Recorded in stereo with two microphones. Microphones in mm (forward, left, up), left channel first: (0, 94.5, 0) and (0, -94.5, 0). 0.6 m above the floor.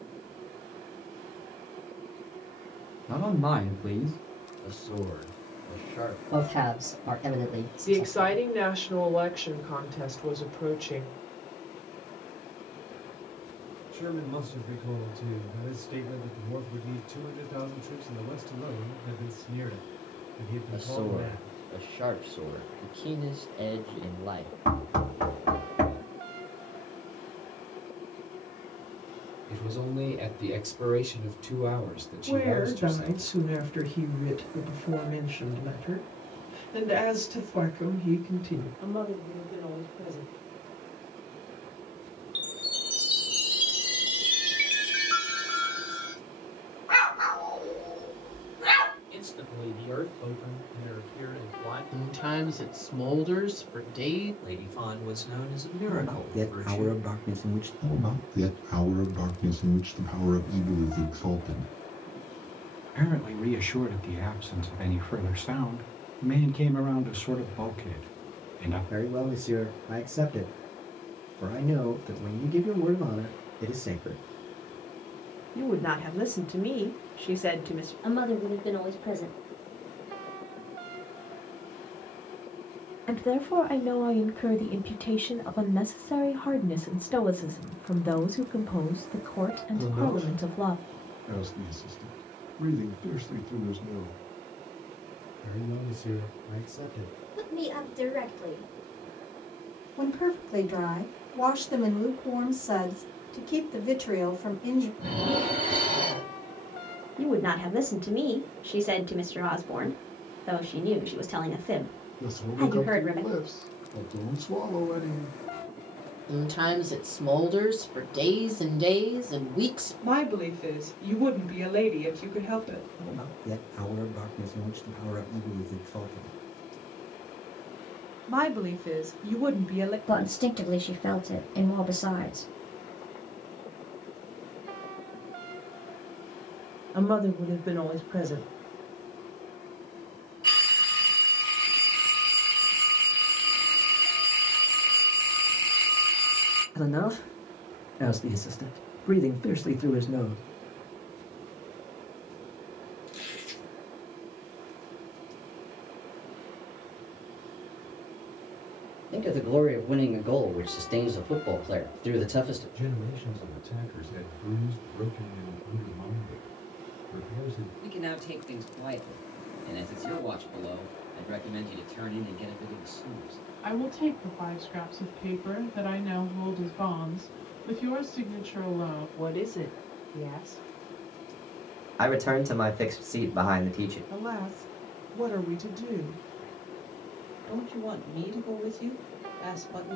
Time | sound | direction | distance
3.1 | a man speaking | centre (ahead or behind) | 0.6 m
4.6 | a man speaking | 25° left (ahead or behind) | 1.5 m
6.3 | a man speaking | 40° right (ahead or behind) | 0.7 m
7.9 | a woman speaking | centre (ahead or behind) | 1.7 m
13.9 | a man speaking | 25° right (ahead or behind) | 1.7 m
20.7 | a man speaking | 25° right (ahead or behind) | 0.6 m
24.6 | knocking | 40° right (ahead or behind) | 1.6 m
29.5 | a man speaking | 40° right (ahead or behind) | 1.7 m
32.3 | a woman speaking | 40° right (ahead or behind) | 2.0 m
38.8 | a woman speaking | 35° right (ahead or behind) | 1.1 m
42.4 | a chime | 5° right (ahead or behind) | 0.7 m
46.9 | an explosion | 25° left (ahead or behind) | 0.7 m
49.1 | a man speaking | 25° left (ahead or behind) | 1.6 m
51.9 | a woman speaking | 5° right (ahead or behind) | 1.6 m
54.4 | a man speaking | 20° left (ahead or behind) | 1.3 m
55.9 | a man speaking | 15° right (ahead or behind) | 0.5 m
57.8 | a man speaking | 25° right (ahead or behind) | 1.8 m
63.0 | a man speaking | 5° left (ahead or behind) | 0.8 m
68.9 | a man speaking | 15° right (ahead or behind) | 0.6 m
75.5 | a woman speaking | 10° left (ahead or behind) | 0.8 m
78.0 | a woman speaking | 25° left (ahead or behind) | 1.5 m
83.1 | a woman speaking | 10° left (ahead or behind) | 0.6 m
89.8 | a man speaking | 20° right (ahead or behind) | 0.9 m
95.4 | a man speaking | 25° left (ahead or behind) | 1.8 m
97.4 | a woman speaking | 15° left (ahead or behind) | 1.3 m
100.0 | a woman speaking | 20° left (ahead or behind) | 1.5 m
105.0 | dishes clattering | 45° right (ahead or behind) | 1.8 m
107.2 | a woman speaking | 10° right (ahead or behind) | 1.1 m
112.2 | a man speaking | 20° left (ahead or behind) | 0.7 m
116.3 | a woman speaking | 25° right (ahead or behind) | 0.9 m
120.0 | a woman speaking | 50° right (ahead or behind) | 1.3 m
123.0 | a man speaking | 15° left (ahead or behind) | 0.6 m
128.3 | a woman speaking | 15° right (ahead or behind) | 0.6 m
130.1 | a woman speaking | 25° left (ahead or behind) | 0.7 m
136.9 | a woman speaking | 15° right (ahead or behind) | 0.7 m
140.4 | a phone ringing | 25° left (ahead or behind) | 0.6 m
146.8 | a man speaking | 15° left (ahead or behind) | 0.6 m
153.1 | a squeak | 40° left (ahead or behind) | 1.3 m
159.1 | a man speaking | 40° right (ahead or behind) | 1.4 m
162.8 | a man speaking | 25° right (ahead or behind) | 1.8 m
167.8 | a man speaking | 45° right (ahead or behind) | 1.6 m
173.6 | a woman speaking | 5° right (ahead or behind) | 1.6 m
179.2 | a woman speaking | 20° left (ahead or behind) | 1.2 m
182.0 | a man speaking | 15° right (ahead or behind) | 0.9 m
184.1 | a woman speaking | 20° right (ahead or behind) | 0.6 m
187.5 | a woman speaking | 20° right (ahead or behind) | 1.8 m